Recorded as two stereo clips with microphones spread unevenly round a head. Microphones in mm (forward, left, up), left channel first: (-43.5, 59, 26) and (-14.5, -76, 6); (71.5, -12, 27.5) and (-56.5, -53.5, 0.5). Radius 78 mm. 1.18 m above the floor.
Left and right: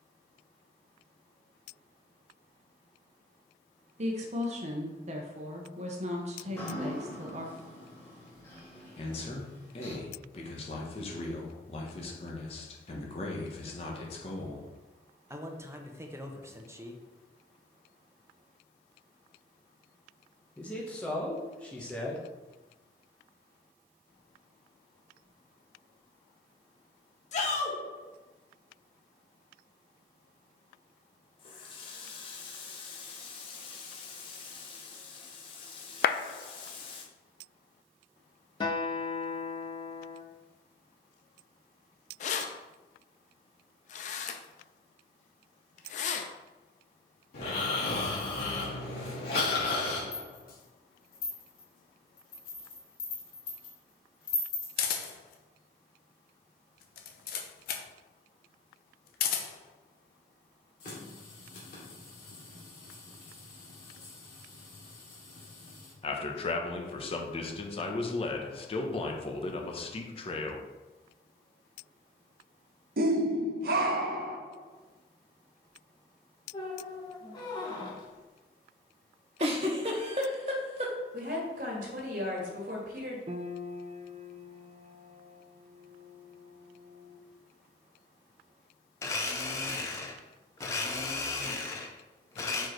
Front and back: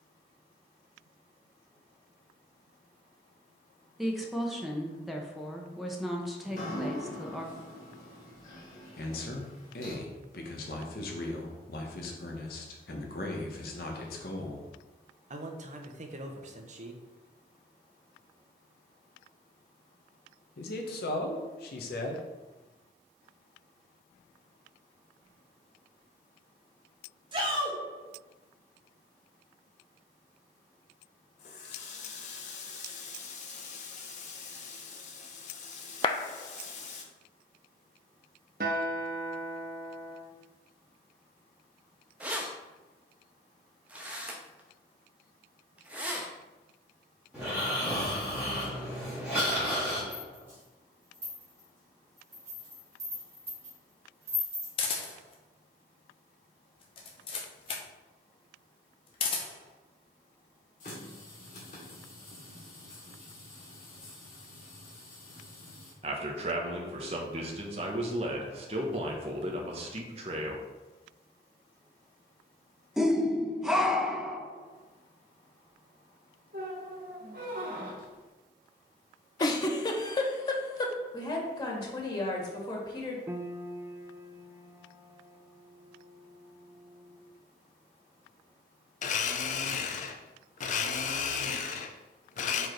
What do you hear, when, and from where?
4.0 s a woman speaking: 80° right, 0.9 m
6.5 s dripping: 30° left, 1.5 m
9.0 s a man speaking: 45° left, 1.2 m
15.3 s a man speaking: 145° right, 0.9 m
20.6 s a man speaking: 15° left, 1.1 m
27.3 s a shout: 140° left, 1.5 m
31.4 s a running tap: 50° left, 0.8 m
36.0 s a clap: 80° left, 0.6 m
38.6 s a guitar: 155° left, 0.9 m
42.2 s keys jangling: 110° left, 0.6 m
47.3 s snoring: 115° left, 2.5 m
50.1 s a rattle: 120° left, 2 m
54.8 s a camera shutter: 80° left, 0.9 m
60.8 s a running tap: 60° left, 1.9 m
66.0 s a man speaking: 155° left, 1.0 m
73.0 s a shout: 75° right, 0.8 m
76.5 s a squeak: 155° left, 1.3 m
79.4 s a giggle: 25° right, 0.8 m
81.1 s a woman speaking: 40° right, 1.8 m
83.3 s a piano: 105° right, 0.6 m
89.0 s a blender: 30° left, 0.6 m